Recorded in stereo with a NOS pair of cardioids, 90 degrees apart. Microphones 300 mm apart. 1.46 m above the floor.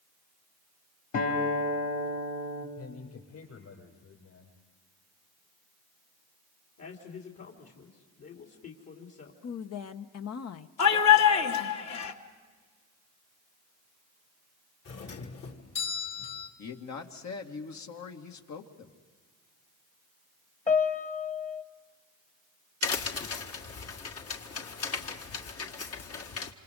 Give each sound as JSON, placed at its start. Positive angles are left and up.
{"t": 1.1, "sound": "a guitar", "azimuth_deg": 70, "distance_m": 5.0}
{"t": 2.8, "sound": "a man speaking", "azimuth_deg": 50, "distance_m": 6.5}
{"t": 6.8, "sound": "a man speaking", "azimuth_deg": 55, "distance_m": 3.0}
{"t": 9.4, "sound": "a woman speaking", "azimuth_deg": 60, "distance_m": 1.3}
{"t": 10.8, "sound": "a shout", "azimuth_deg": 65, "distance_m": 3.0}
{"t": 14.8, "sound": "a doorbell", "azimuth_deg": 55, "distance_m": 2.5}
{"t": 16.6, "sound": "a man speaking", "azimuth_deg": 65, "distance_m": 2.5}
{"t": 20.7, "sound": "a piano", "azimuth_deg": 25, "distance_m": 1.5}
{"t": 22.8, "sound": "a crack", "azimuth_deg": 55, "distance_m": 1.9}